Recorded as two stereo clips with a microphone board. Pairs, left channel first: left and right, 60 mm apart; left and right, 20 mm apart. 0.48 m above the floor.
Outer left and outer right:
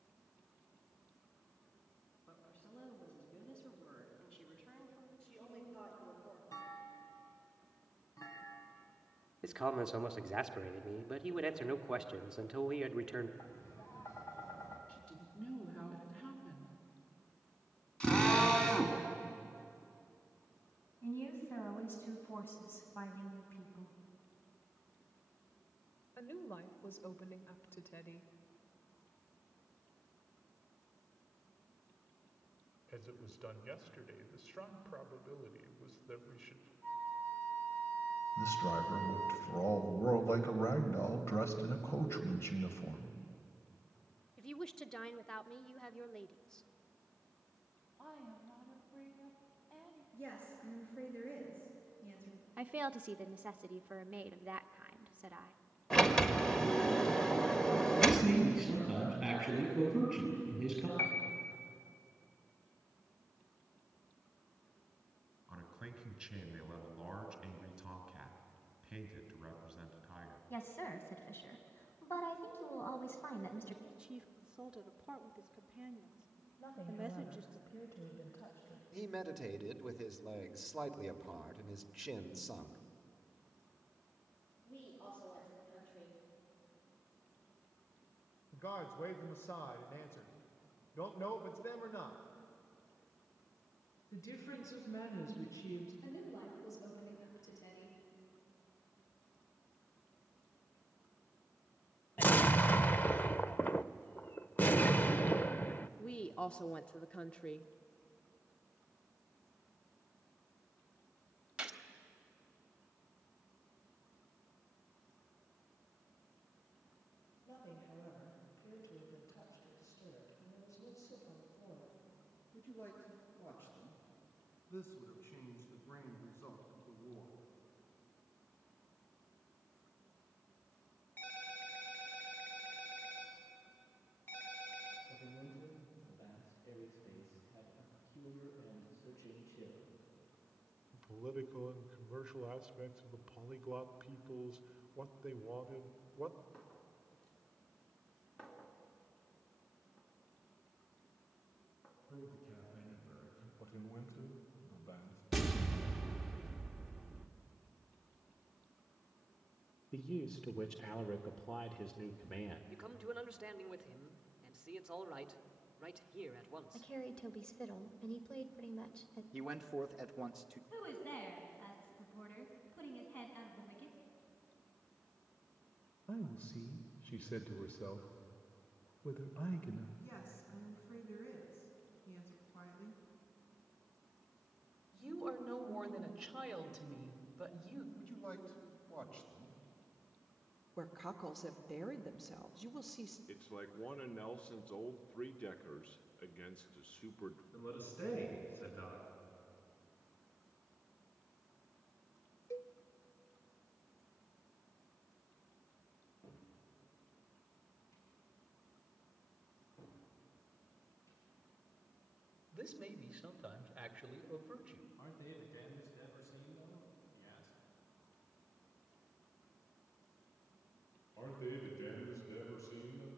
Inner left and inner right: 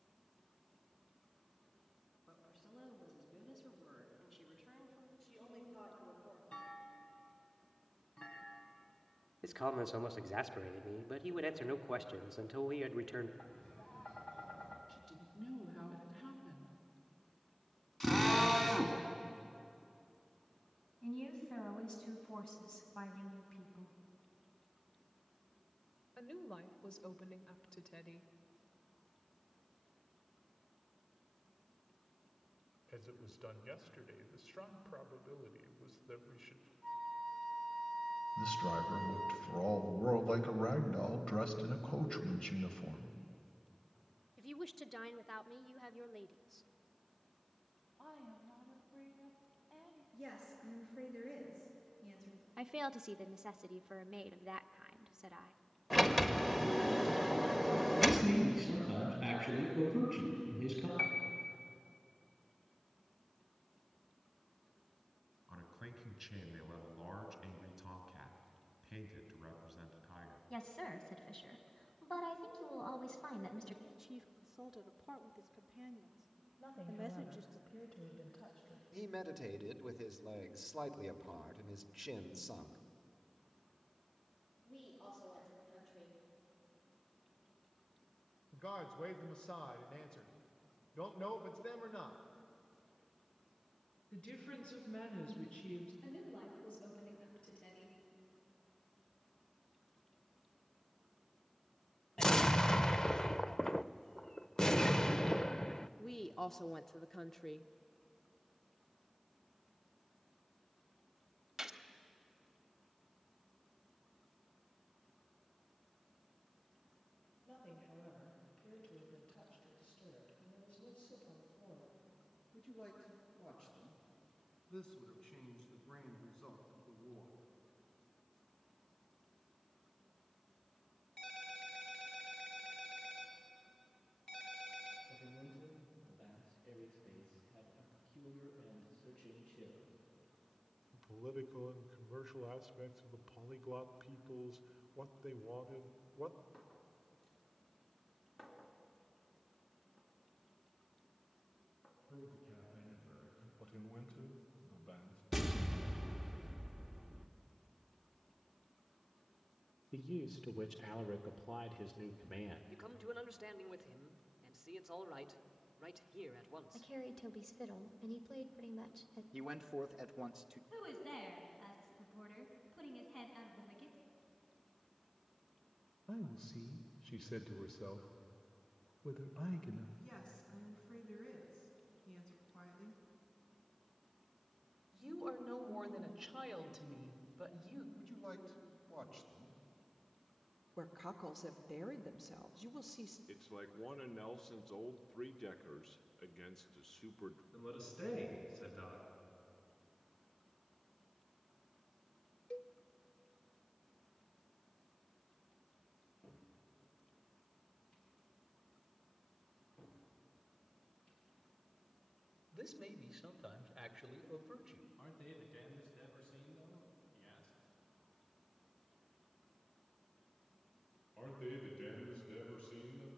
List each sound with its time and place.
2.3 s a woman speaking: 25° left (ahead or behind), 5 m; by 5.1 s 5° left (ahead or behind), 4 m
5.2 s a woman speaking: 15° left (ahead or behind), 8 m
6.5 s a clunk: 75° left (ahead or behind), 3 m
9.4 s a man speaking: 15° right (ahead or behind), 1.2 m
13.4 s tapping: 65° left (ahead or behind), 4 m
14.9 s a woman speaking: 20° left (ahead or behind), 5 m
18.0 s a drill: 20° left (ahead or behind), 3 m
21.0 s a woman speaking: 40° left (ahead or behind), 4 m
26.2 s a woman speaking: 40° left (ahead or behind), 1.7 m
32.9 s a man speaking: 5° right (ahead or behind), 2.5 m
36.8 s a flute: 35° left (ahead or behind), 5.5 m
38.4 s a man speaking: 50° left (ahead or behind), 3 m
44.4 s a woman speaking: 10° left (ahead or behind), 0.8 m
48.0 s a woman speaking: 10° left (ahead or behind), 2.5 m
50.1 s a woman speaking: 25° left (ahead or behind), 7.5 m
52.6 s a woman speaking: 25° right (ahead or behind), 0.8 m
55.9 s a sliding door: 10° left (ahead or behind), 1.5 m
58.0 s a man speaking: centre (ahead or behind), 8.5 m
61.0 s a piano: 50° left (ahead or behind), 3 m
65.5 s a man speaking: 10° right (ahead or behind), 3.5 m
70.5 s a woman speaking: 40° left (ahead or behind), 3 m
73.9 s a woman speaking: 15° right (ahead or behind), 1.1 m
76.6 s a woman speaking: 50° left (ahead or behind), 3 m
78.9 s a man speaking: 5° right (ahead or behind), 1.6 m
84.7 s a woman speaking: 20° left (ahead or behind), 9.5 m
88.5 s a man speaking: 50° left (ahead or behind), 1.7 m
94.1 s a woman speaking: 70° left (ahead or behind), 5.5 m
96.0 s a woman speaking: 80° left, 9 m
102.2 s an explosion: 35° left (ahead or behind), 0.5 m
106.0 s a woman speaking: 20° left (ahead or behind), 0.7 m
111.6 s a gunshot: 15° right (ahead or behind), 1.4 m
117.5 s a woman speaking: 75° left (ahead or behind), 9 m
122.5 s a man speaking: 40° left (ahead or behind), 7.5 m
124.7 s a man speaking: 45° left (ahead or behind), 4.5 m
131.2 s a ringtone: 35° left (ahead or behind), 4 m
135.1 s a man speaking: 60° left (ahead or behind), 7.5 m
140.9 s a man speaking: 15° right (ahead or behind), 1.4 m
146.5 s a clink: 15° left (ahead or behind), 3 m
152.1 s a man speaking: 5° left (ahead or behind), 5.5 m
153.6 s a man speaking: 60° left (ahead or behind), 3 m
155.3 s an explosion: centre (ahead or behind), 1.4 m
159.9 s a man speaking: 10° left (ahead or behind), 1.2 m
162.7 s a man speaking: 15° right (ahead or behind), 1.3 m
166.7 s a woman speaking: 15° left (ahead or behind), 1.8 m
169.3 s a man speaking: 10° right (ahead or behind), 0.8 m
170.7 s a woman speaking: 25° left (ahead or behind), 4.5 m
176.1 s a man speaking: 30° left (ahead or behind), 1.5 m
180.0 s a woman speaking: 45° left (ahead or behind), 5 m
184.9 s a woman speaking: 5° right (ahead or behind), 2.5 m
187.9 s a man speaking: 20° left (ahead or behind), 3 m
190.8 s a woman speaking: centre (ahead or behind), 1.2 m
193.3 s a man speaking: 20° left (ahead or behind), 0.9 m
197.5 s a man speaking: 40° left (ahead or behind), 6.5 m
202.5 s a cowbell: 55° left (ahead or behind), 0.9 m
206.2 s a cupboard door: 65° left (ahead or behind), 6 m
212.5 s a man speaking: 20° right (ahead or behind), 1.9 m
215.0 s a man speaking: 60° left (ahead or behind), 4.5 m
221.2 s a man speaking: 70° left (ahead or behind), 8.5 m